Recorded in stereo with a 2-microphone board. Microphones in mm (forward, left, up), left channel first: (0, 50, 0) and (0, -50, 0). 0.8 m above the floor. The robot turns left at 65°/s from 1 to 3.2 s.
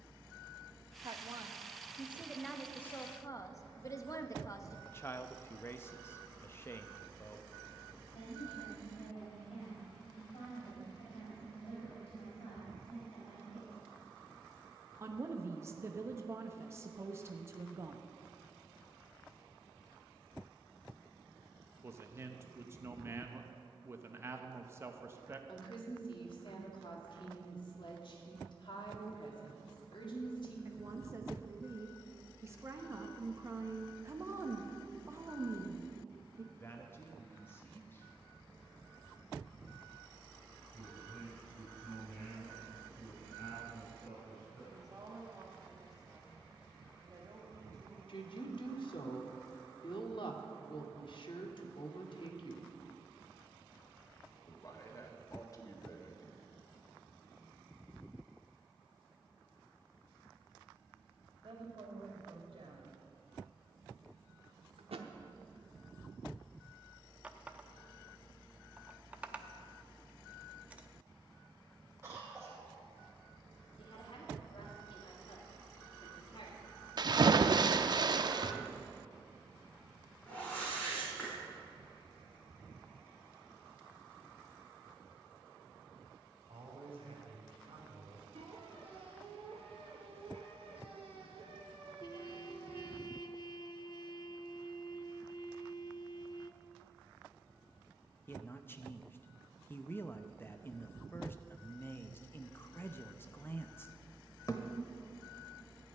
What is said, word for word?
Part one. Conceded not as the sole cause, but as one of the causes. A child of two races, ashamed of both. And he turned to play with again, and finally returned delivered to the clouds and Atlantic. On one of these, the village Boniface supposed him to have gone. 'Twas a hint which no man with an atom of self-respect. On Christmas Eve, Santa Claus came in his sledge heaped high with presents, urging his children. Once, as if relieved, he sprang up and crying, "Come on, follow me." With vanity and conceit. Was a hint which no man with an atom of self-respect. It's all impossible to say, but I don't mean to be. Should you do so, ill luck will be sure to overtake you. The riot ought to be ready. Then the firework broke down. It had a habit of rusting unhooked, but returned. Always having trouble. He had not changed. He realized that in the first amazed, incredulous glance.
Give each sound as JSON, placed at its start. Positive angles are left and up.
{"t": 1.0, "sound": "a woman speaking", "azimuth_deg": -90, "distance_m": 0.8}
{"t": 4.8, "sound": "a man speaking", "side_deg": 25, "distance_m": 0.6}
{"t": 8.1, "sound": "a woman speaking", "side_deg": 65, "distance_m": 5.0}
{"t": 15.0, "sound": "a woman speaking", "side_deg": -25, "distance_m": 0.8}
{"t": 21.8, "sound": "a man speaking", "side_deg": -25, "distance_m": 0.9}
{"t": 25.5, "sound": "a woman speaking", "side_deg": 55, "distance_m": 2.0}
{"t": 30.6, "sound": "a woman speaking", "side_deg": -30, "distance_m": 1.1}
{"t": 36.5, "sound": "a man speaking", "side_deg": 25, "distance_m": 1.0}
{"t": 40.7, "sound": "a man speaking", "side_deg": 10, "distance_m": 5.0}
{"t": 44.7, "sound": "a woman speaking", "side_deg": -35, "distance_m": 1.3}
{"t": 48.1, "sound": "a woman speaking", "side_deg": 60, "distance_m": 1.5}
{"t": 54.5, "sound": "a man speaking", "side_deg": 35, "distance_m": 1.6}
{"t": 61.4, "sound": "a woman speaking", "side_deg": -65, "distance_m": 3.0}
{"t": 64.8, "sound": "a thud", "side_deg": -80, "distance_m": 0.9}
{"t": 67.2, "sound": "a running tap", "side_deg": -15, "distance_m": 0.6}
{"t": 72.0, "sound": "a cough", "side_deg": -25, "distance_m": 3.0}
{"t": 73.8, "sound": "a woman speaking", "side_deg": 65, "distance_m": 1.6}
{"t": 77.0, "sound": "a splash", "side_deg": -45, "distance_m": 0.5}
{"t": 78.4, "sound": "a drawer", "side_deg": -60, "distance_m": 2.5}
{"t": 80.3, "sound": "a whoosh", "side_deg": 20, "distance_m": 5.0}
{"t": 86.5, "sound": "a man speaking", "side_deg": -70, "distance_m": 3.5}
{"t": 88.3, "sound": "a squeak", "side_deg": -85, "distance_m": 3.5}
{"t": 92.0, "sound": "a trumpet", "side_deg": 45, "distance_m": 0.5}
{"t": 98.3, "sound": "a man speaking", "side_deg": 25, "distance_m": 0.6}
{"t": 104.5, "sound": "a thud", "side_deg": 35, "distance_m": 0.9}